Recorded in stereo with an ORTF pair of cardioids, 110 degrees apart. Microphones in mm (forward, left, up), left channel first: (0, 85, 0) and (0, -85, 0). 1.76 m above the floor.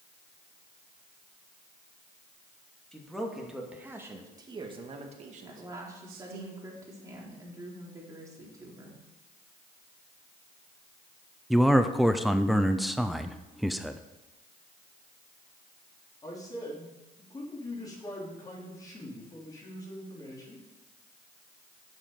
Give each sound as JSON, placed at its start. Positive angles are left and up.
{"t": 2.9, "sound": "a man speaking", "azimuth_deg": 5, "distance_m": 3.0}
{"t": 5.5, "sound": "a woman speaking", "azimuth_deg": -20, "distance_m": 4.0}
{"t": 11.5, "sound": "a man speaking", "azimuth_deg": 0, "distance_m": 0.7}
{"t": 16.2, "sound": "a man speaking", "azimuth_deg": 20, "distance_m": 5.0}